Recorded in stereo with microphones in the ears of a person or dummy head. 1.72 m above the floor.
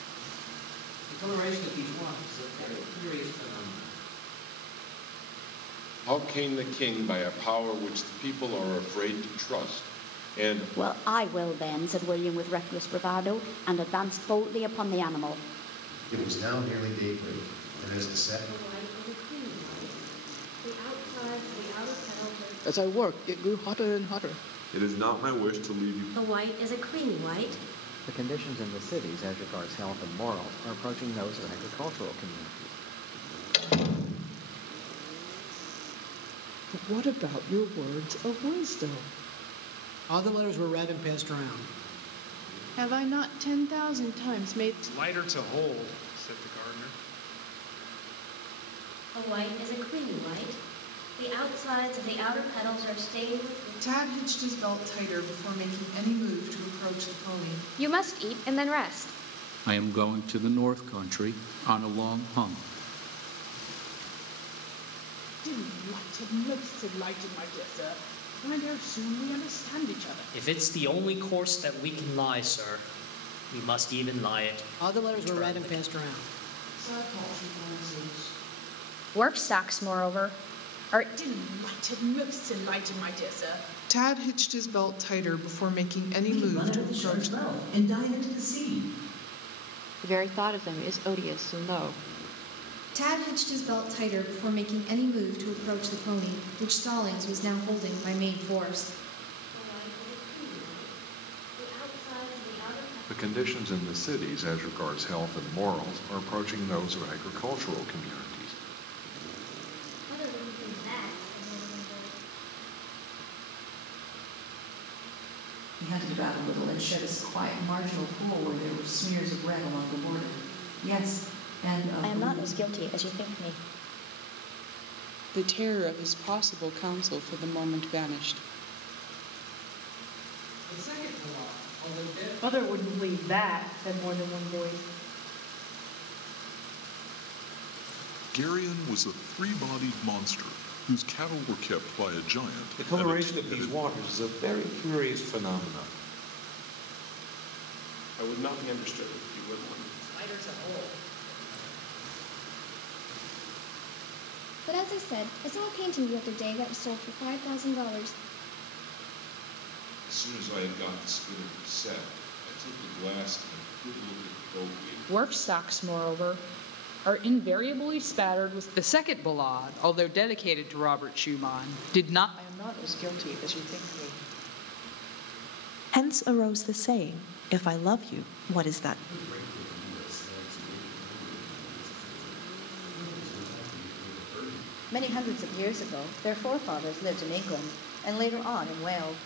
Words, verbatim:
The coloration of these watches is a very curious phenomenon. How came the king by a power which the people are afraid to trust? And well, I will then, said William with reckless bravado, and advanced boldly upon the animal. It was now nearly daybreak, and as the set... As I worked, it grew hotter and hotter. It is not my wish to leave you. The white is a creamy white. The conditions in the cities as regards health and morals are approaching those of agricultural communities. But what about your words of wisdom? All the letters were read and passed around. Have I not ten thousand times made... It's lighter to hold, said the gardener. The white is a creamy white. The outsides of the outer petals are stained with... Tad hitched his belt tighter before making any move to approach the pony. You must eat and then rest. I am going to the North Country on a long hunt. Delighted, most delighted, my dear sir. And how soon we understand each other. If it's the only course that we can lie, sir, we must even lie it. All the letters were read and passed around. Warp stocks, moreover, are delighted, most delighted, my dear sir. Tad hitched his belt tighter before making any we move to approach the mouth and dive into the sea. The very thought of them is odious, you'll know. Tad hitched his belt tighter before making any move to approach the pony, which Stallings was now holding by main force. The conditions in the cities as regards health and morals are approaching those of agricultural communities. Mother wouldn't think that, He hunted about a little and showed us a quiet marginal pool where there were smears of red along the border. Yes. And I am not as guilty as you think me. The terror of his possible counsel for the moment vanished. The second alarm, although dead... Mother wouldn't believe that, said more than one voice. Geryon was a three-bodied monster whose cattle were kept by a giant. The coloration of these waters is a very curious phenomenon. I would not be understood if you would one. Lighter to hold. But as I said, I saw a painting the other day that was sold for five thousand dollars. As soon as I had got the spinner set, I took the glass and a good look at the boat wheel. Warp stocks, moreover, are invariably spattered with... The second ballade, although dedicated to Robert Schumann, did not... I am not as guilty as you think me. Hence arose the saying, if I love you, what is that? Many hundreds of years ago, their forefathers lived in England, and later on in Wales.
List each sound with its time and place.
1.1 s a man speaking: 65° right (ahead or behind), 10 m
6.1 s a man speaking: 10° left (ahead or behind), 2.5 m
10.8 s a woman speaking: 10° left (ahead or behind), 0.8 m
16.1 s a man speaking: 85° right, 5.5 m
18.5 s a woman speaking: 50° right (ahead or behind), 3.5 m
22.6 s a man speaking: 20° left (ahead or behind), 0.6 m
24.7 s a man speaking: 85° right, 1.6 m
26.1 s a woman speaking: 65° right (ahead or behind), 1.8 m
28.1 s a man speaking: centre (ahead or behind), 0.7 m
33.5 s a door slam: 35° left (ahead or behind), 2 m
36.7 s a woman speaking: 35° right (ahead or behind), 0.8 m
40.1 s a man speaking: 80° right, 0.8 m
42.8 s a woman speaking: 45° right (ahead or behind), 0.9 m
44.8 s a man speaking: 65° left (ahead or behind), 1.5 m
49.1 s a woman speaking: 85° right, 3.5 m
53.8 s a woman speaking: 80° right, 3 m
57.8 s a woman speaking: centre (ahead or behind), 0.8 m
59.7 s a man speaking: 60° right (ahead or behind), 0.5 m
65.4 s a woman speaking: 20° left (ahead or behind), 1.1 m
70.3 s a man speaking: 50° left (ahead or behind), 1.4 m
74.8 s a man speaking: 60° left (ahead or behind), 0.9 m
76.8 s a woman speaking: 35° right (ahead or behind), 6 m
79.2 s a woman speaking: 5° left (ahead or behind), 0.8 m
81.2 s a woman speaking: 70° right (ahead or behind), 2.5 m
83.9 s a woman speaking: 85° left, 1.0 m
86.3 s a man speaking: 90° right, 8 m
90.0 s a woman speaking: 15° right (ahead or behind), 0.8 m
93.0 s a woman speaking: 55° right (ahead or behind), 2.5 m
99.5 s a woman speaking: 80° right, 7.5 m
103.1 s a man speaking: centre (ahead or behind), 1.2 m
110.1 s a woman speaking: 65° right (ahead or behind), 3.5 m
115.8 s a woman speaking: 75° right (ahead or behind), 3.5 m
122.0 s a woman speaking: 35° left (ahead or behind), 1.3 m
125.3 s a woman speaking: 35° right (ahead or behind), 0.8 m
130.7 s a woman speaking: 60° right (ahead or behind), 9 m
132.4 s a woman speaking: 15° right (ahead or behind), 3.5 m
138.3 s a man speaking: 90° left, 0.7 m
142.8 s a man speaking: 15° right (ahead or behind), 2.0 m
148.2 s a man speaking: 40° left (ahead or behind), 2 m
150.0 s a man speaking: 55° right (ahead or behind), 5 m
154.7 s a woman speaking: 45° left (ahead or behind), 0.7 m
160.0 s a man speaking: 50° right (ahead or behind), 3 m
165.1 s a woman speaking: 30° right (ahead or behind), 0.7 m
168.8 s a woman speaking: 60° left (ahead or behind), 0.5 m
172.4 s a woman speaking: 5° right (ahead or behind), 2.5 m
175.9 s a woman speaking: 50° left (ahead or behind), 0.5 m
179.1 s a man speaking: 45° right (ahead or behind), 8.5 m
184.9 s a woman speaking: 20° left (ahead or behind), 1.1 m